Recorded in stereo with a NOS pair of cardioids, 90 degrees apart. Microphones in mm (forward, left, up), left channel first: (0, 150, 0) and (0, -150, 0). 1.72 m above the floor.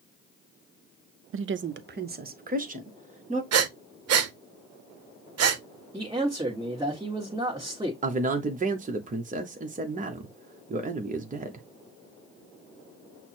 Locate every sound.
1.3 s a woman speaking: 45° right, 0.5 m; by 3.4 s 25° right, 1.7 m
3.5 s breathing: 55° right, 0.8 m
5.9 s a man speaking: 10° right, 1.5 m
8.0 s a man speaking: 25° right, 0.8 m